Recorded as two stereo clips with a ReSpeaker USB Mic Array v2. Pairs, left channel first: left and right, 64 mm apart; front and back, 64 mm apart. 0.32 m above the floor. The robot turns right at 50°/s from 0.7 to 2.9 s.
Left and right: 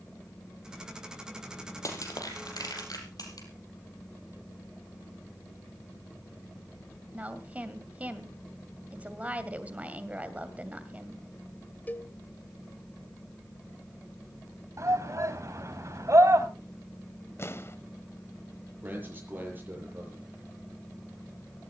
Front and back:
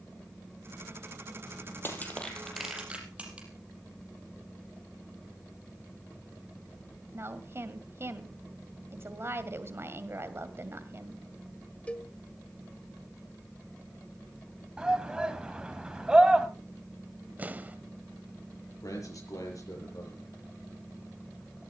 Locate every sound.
1.8 s crushing: 55° left, 4.5 m; by 3.5 s 110° left, 4.5 m
7.1 s a woman speaking: 150° right, 2 m
11.9 s a cowbell: 55° left, 0.9 m
14.8 s a shout: 105° right, 2.5 m
17.4 s an explosion: 125° left, 1.0 m
18.8 s a man speaking: 30° right, 7.5 m